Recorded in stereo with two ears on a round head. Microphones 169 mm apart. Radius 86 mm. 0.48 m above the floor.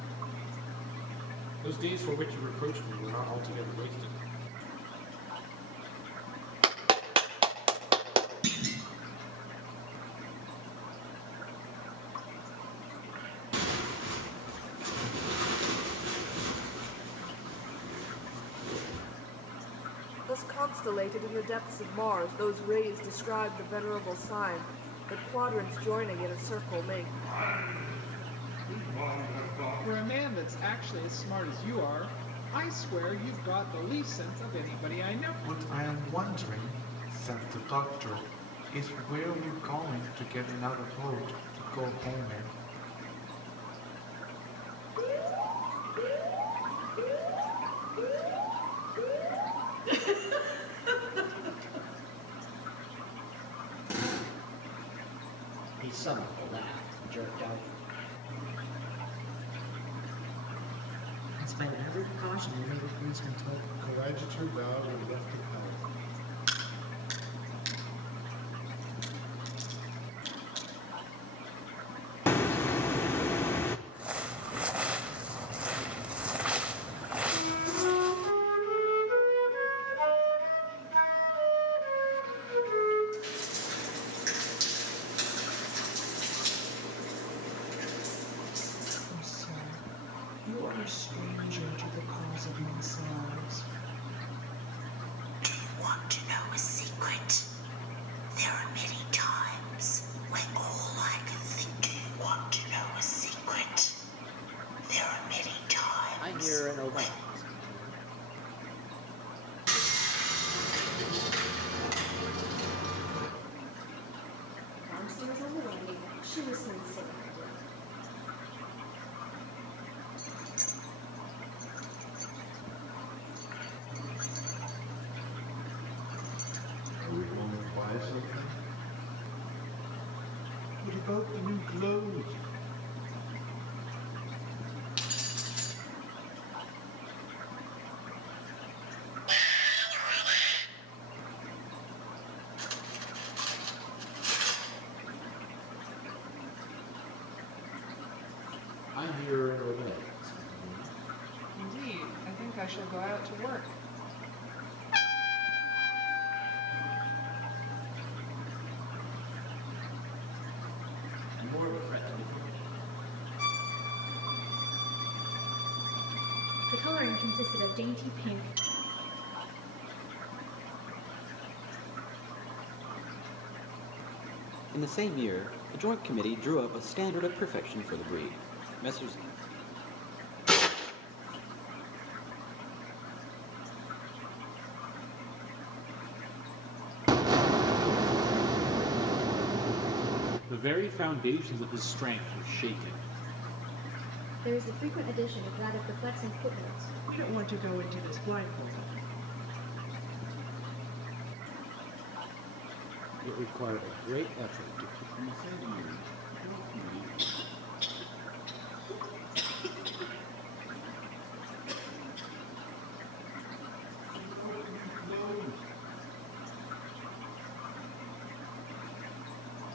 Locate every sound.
1.6 s a man speaking: 30° right (ahead or behind), 4.5 m
6.6 s a clap: 30° right (ahead or behind), 0.8 m
8.4 s a clunk: 65° right (ahead or behind), 2 m
13.5 s tearing paper: 70° right (ahead or behind), 3.5 m
20.3 s a woman speaking: 10° left (ahead or behind), 1.4 m
27.2 s singing: 15° right (ahead or behind), 8.5 m
29.8 s a woman speaking: 45° left (ahead or behind), 1.2 m
35.4 s a man speaking: 5° left (ahead or behind), 4.5 m
42.0 s a door slam: 50° right (ahead or behind), 8.5 m
45.0 s an alarm: 45° right (ahead or behind), 4 m
49.9 s a giggle: 45° right (ahead or behind), 3 m
53.9 s a drill: 15° right (ahead or behind), 6.5 m
55.8 s a man speaking: 70° right (ahead or behind), 8.5 m
61.4 s a man speaking: 60° right (ahead or behind), 5 m
63.7 s a man speaking: 75° right (ahead or behind), 6.5 m
66.5 s a crack: 80° right, 5 m
72.3 s a hiss: 10° left (ahead or behind), 1.0 m
73.9 s crumpling: 5° right (ahead or behind), 0.7 m
77.3 s a flute: 70° right (ahead or behind), 3.5 m
83.1 s dripping: 75° right (ahead or behind), 9.5 m
89.1 s a woman speaking: 40° right (ahead or behind), 5 m
95.4 s whispering: 55° right (ahead or behind), 1.5 m
101.8 s whispering: 35° left (ahead or behind), 2 m
106.2 s a man speaking: 5° right (ahead or behind), 0.7 m
109.7 s sawing: 70° right (ahead or behind), 4 m
114.9 s a woman speaking: 15° right (ahead or behind), 9 m
120.2 s keys jangling: 25° right (ahead or behind), 1.5 m
127.0 s a man speaking: 60° right (ahead or behind), 4 m
130.8 s a man speaking: 80° right, 4.5 m
135.0 s keys jangling: 5° right (ahead or behind), 3 m
139.3 s a shout: 40° right (ahead or behind), 1.0 m
142.6 s cutlery clinking: 80° right, 3 m
148.9 s a man speaking: 25° left (ahead or behind), 3.5 m
151.6 s a woman speaking: 5° right (ahead or behind), 3.5 m
154.9 s a trumpet: 55° left (ahead or behind), 0.9 m
161.4 s a man speaking: 75° right (ahead or behind), 9.5 m
163.4 s a violin: 65° right (ahead or behind), 4.5 m
166.7 s a woman speaking: 80° right, 8 m
168.6 s a bell: 10° right (ahead or behind), 2 m
174.7 s a man speaking: 35° left (ahead or behind), 1.2 m
180.5 s tearing paper: 5° left (ahead or behind), 1.5 m
187.1 s an explosion: 20° right (ahead or behind), 0.6 m
190.5 s a man speaking: 20° right (ahead or behind), 1.1 m
194.4 s a woman speaking: 45° right (ahead or behind), 1.6 m
197.1 s a woman speaking: 75° right (ahead or behind), 2.5 m
203.2 s a man speaking: 25° right (ahead or behind), 0.7 m
205.1 s a man speaking: 85° right, 9.5 m
207.2 s a cough: 10° right (ahead or behind), 4 m
214.1 s a man speaking: 60° right (ahead or behind), 4.5 m